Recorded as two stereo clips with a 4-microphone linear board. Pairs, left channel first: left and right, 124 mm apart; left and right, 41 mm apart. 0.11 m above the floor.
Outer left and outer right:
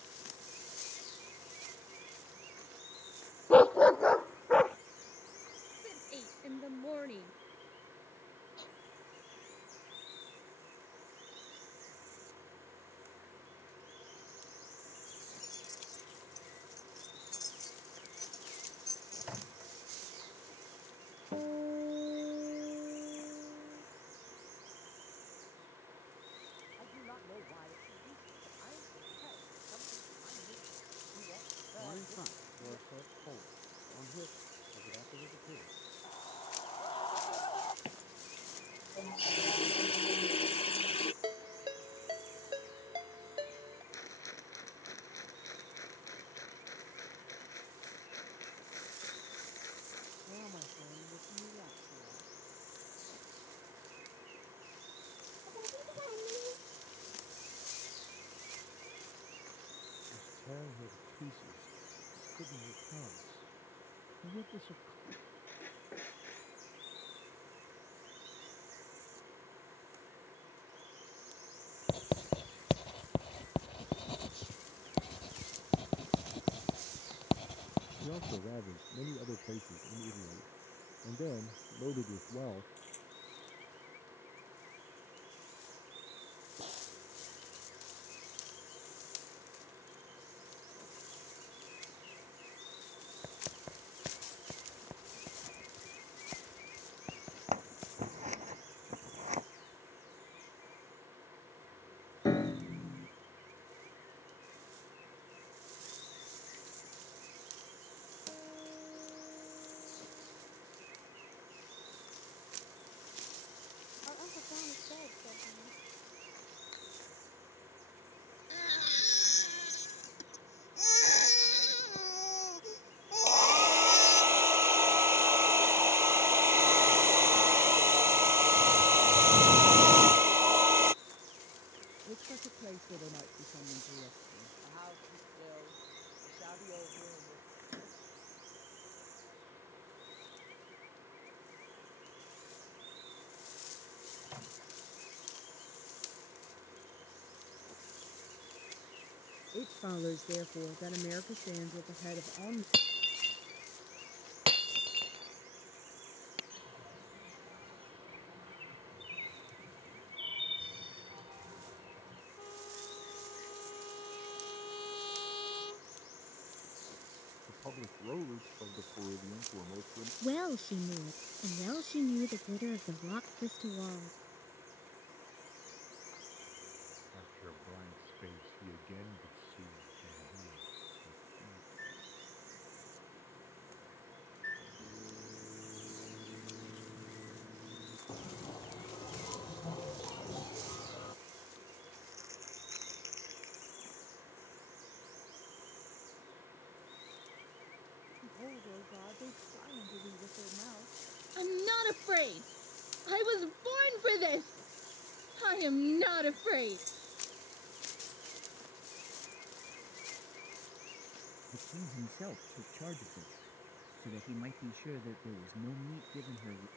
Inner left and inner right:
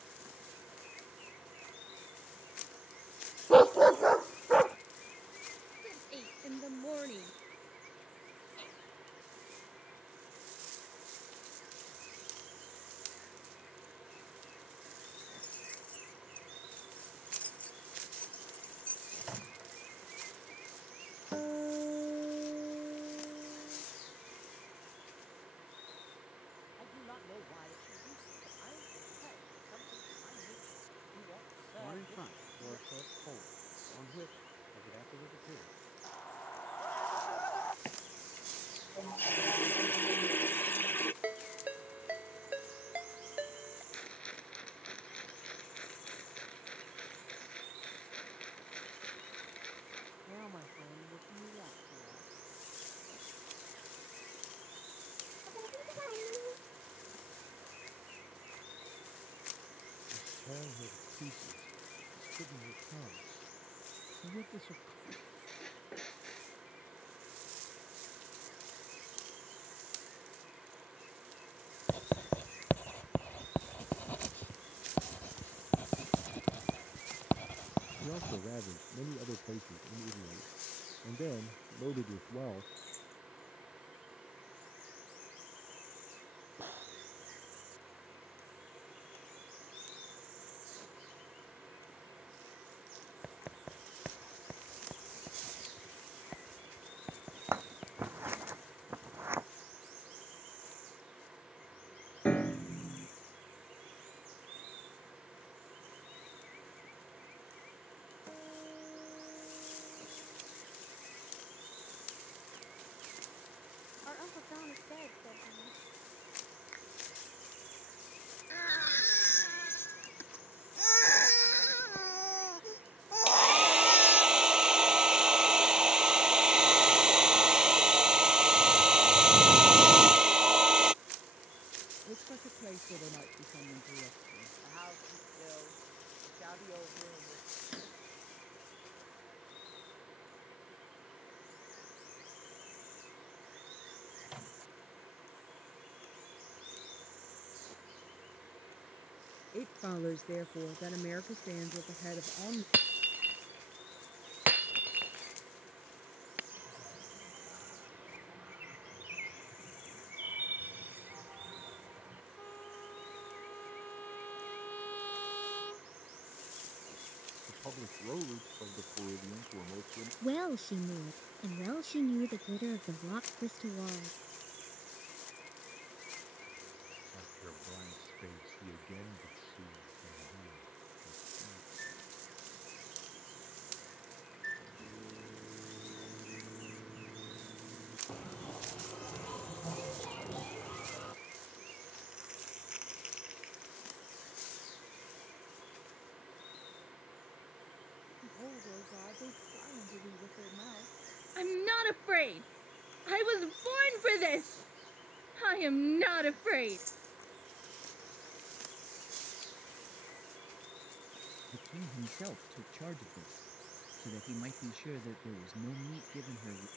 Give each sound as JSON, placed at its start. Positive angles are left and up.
{"t": 3.5, "sound": "a dog barking", "side_deg": 10}
{"t": 5.8, "sound": "a woman speaking", "side_deg": 10}
{"t": 8.6, "sound": "breathing", "side_deg": 35}
{"t": 15.1, "sound": "keys jangling", "side_deg": 30}
{"t": 19.2, "sound": "a microwave", "side_deg": -10}
{"t": 21.3, "sound": "a guitar", "side_deg": -60}
{"t": 26.8, "sound": "a man speaking", "side_deg": 20}
{"t": 31.8, "sound": "a man speaking", "side_deg": 35}
{"t": 36.0, "sound": "a scream", "side_deg": 45}
{"t": 37.9, "sound": "a running tap", "side_deg": 55}
{"t": 41.2, "sound": "a ringtone", "side_deg": -40}
{"t": 43.9, "sound": "a rattle", "side_deg": 25}
{"t": 50.3, "sound": "a woman speaking", "side_deg": -55}
{"t": 55.5, "sound": "singing", "side_deg": -45}
{"t": 60.1, "sound": "a man speaking", "side_deg": 10}
{"t": 65.0, "sound": "a squeak", "side_deg": 15}
{"t": 71.9, "sound": "writing", "side_deg": 50}
{"t": 78.0, "sound": "a man speaking", "side_deg": 35}
{"t": 82.8, "sound": "keys jangling", "side_deg": 80}
{"t": 86.6, "sound": "a crack", "side_deg": -60}
{"t": 93.2, "sound": "writing", "side_deg": -15}
{"t": 97.5, "sound": "scissors", "side_deg": -75}
{"t": 102.2, "sound": "a piano", "side_deg": 30}
{"t": 108.3, "sound": "a guitar", "side_deg": -5}
{"t": 114.0, "sound": "a woman speaking", "side_deg": 50}
{"t": 116.7, "sound": "a finger snap", "side_deg": 45}
{"t": 118.5, "sound": "a baby crying", "side_deg": 65}
{"t": 123.3, "sound": "a hair dryer", "side_deg": -20}
{"t": 132.1, "sound": "a woman speaking", "side_deg": -25}
{"t": 134.6, "sound": "a woman speaking", "side_deg": -40}
{"t": 137.6, "sound": "a microwave", "side_deg": -20}
{"t": 144.2, "sound": "a microwave", "side_deg": -20}
{"t": 149.5, "sound": "a woman speaking", "side_deg": 30}
{"t": 152.7, "sound": "breaking glass", "side_deg": -50}
{"t": 156.5, "sound": "a bird", "side_deg": -50}
{"t": 162.4, "sound": "a trumpet", "side_deg": 50}
{"t": 167.5, "sound": "a man speaking", "side_deg": -10}
{"t": 170.2, "sound": "a woman speaking", "side_deg": 5}
{"t": 177.1, "sound": "a man speaking", "side_deg": -15}
{"t": 181.7, "sound": "a microwave", "side_deg": 15}
{"t": 188.1, "sound": "a bell", "side_deg": 35}
{"t": 191.9, "sound": "crumpling", "side_deg": -25}
{"t": 198.2, "sound": "a woman speaking", "side_deg": 5}
{"t": 201.4, "sound": "a shout", "side_deg": -40}
{"t": 206.7, "sound": "keys jangling", "side_deg": -70}
{"t": 211.5, "sound": "a man speaking", "side_deg": -20}